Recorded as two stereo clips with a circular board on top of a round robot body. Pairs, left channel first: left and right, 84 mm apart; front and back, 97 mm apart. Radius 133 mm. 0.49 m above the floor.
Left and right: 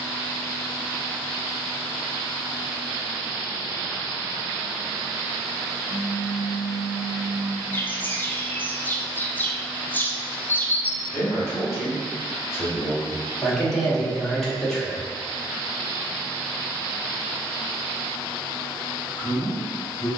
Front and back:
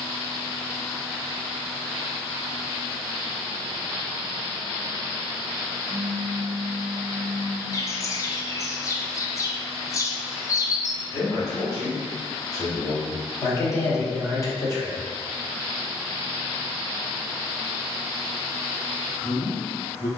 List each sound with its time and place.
5.9 s a pop: 105° right, 0.6 m
7.7 s a bird: 35° left, 0.6 m
11.1 s a man speaking: 35° left, 2.0 m
13.4 s a man speaking: 5° left, 1.1 m
19.2 s a man speaking: 40° left, 1.5 m